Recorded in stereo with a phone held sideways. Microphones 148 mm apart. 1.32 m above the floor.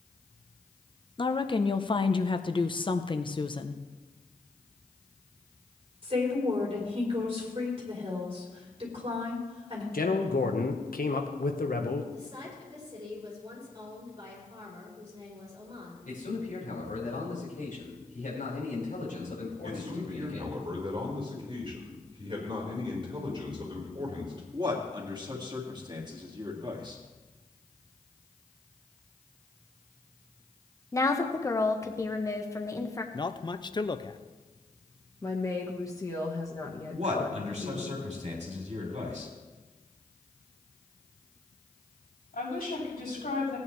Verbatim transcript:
I reckon you'll find you have to do something, Susan. Say the word and he goes free to the hills, to climb and... General Gordon came up with the rebel. The site of the city was once owned by a farmer whose name was Oman. It soon appeared, however, that on this occasion he had not any intelligence of importance it soon appeared, however, that on this occasion he had not any intelligence of importance to... What, under such circumstances, is your advice? Now that the girl could be removed from the infirmary... Not much to look at. My maid, Lucille, has not yet... What, under such circumstances, is your advice? I wish I could describe the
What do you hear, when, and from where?
1.2 s a woman speaking: 35° left (ahead or behind), 0.7 m
6.0 s a woman speaking: 40° right (ahead or behind), 4 m
9.9 s a man speaking: 75° left (ahead or behind), 1.3 m
12.1 s a woman speaking: 25° right (ahead or behind), 6 m
16.1 s a man speaking: 65° left (ahead or behind), 5 m
19.6 s a man speaking: 35° right (ahead or behind), 4.5 m
24.5 s a man speaking: 30° right (ahead or behind), 2 m
30.9 s a woman speaking: 20° left (ahead or behind), 1.1 m
33.1 s a man speaking: 30° left (ahead or behind), 0.5 m
35.2 s a woman speaking: 20° left (ahead or behind), 1.4 m
36.9 s a man speaking: 50° right (ahead or behind), 3.5 m
42.3 s a woman speaking: 85° left, 6.5 m